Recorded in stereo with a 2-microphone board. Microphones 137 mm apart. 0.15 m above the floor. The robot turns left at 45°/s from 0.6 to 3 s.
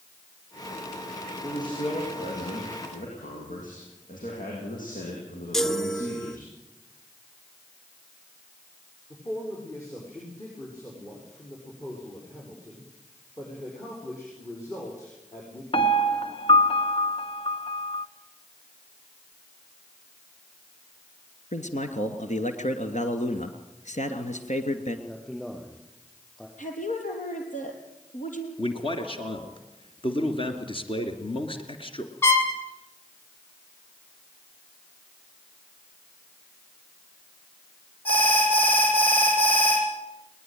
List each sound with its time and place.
1.4 s a man speaking: 155° left, 8 m; by 6.5 s 85° left, 8 m
5.5 s a chime: 5° left (ahead or behind), 0.7 m
9.1 s a man speaking: 20° left (ahead or behind), 7.5 m
15.7 s a piano: 40° left (ahead or behind), 1.2 m
21.5 s a man speaking: 60° left (ahead or behind), 2.5 m
25.1 s a man speaking: 5° left (ahead or behind), 7.5 m
26.6 s a woman speaking: 70° left (ahead or behind), 5 m
28.6 s a man speaking: 40° left (ahead or behind), 3 m
32.2 s a trumpet: 20° left (ahead or behind), 3.5 m
38.0 s an alarm: 15° left (ahead or behind), 9.5 m